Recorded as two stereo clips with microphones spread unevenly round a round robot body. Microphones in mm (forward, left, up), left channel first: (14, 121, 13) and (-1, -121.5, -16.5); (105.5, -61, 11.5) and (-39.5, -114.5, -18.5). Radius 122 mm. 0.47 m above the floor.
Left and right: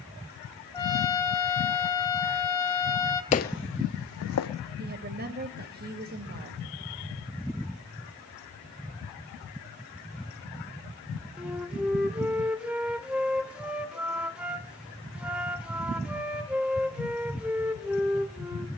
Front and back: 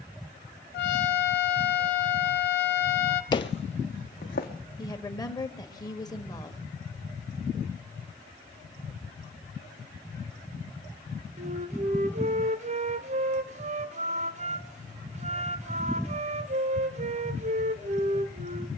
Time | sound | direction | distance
0.7 | a trumpet | 10° left | 1.1 m
3.3 | footsteps | 50° left | 0.5 m
4.8 | a woman speaking | 50° right | 1.8 m
11.4 | a flute | 175° right | 0.8 m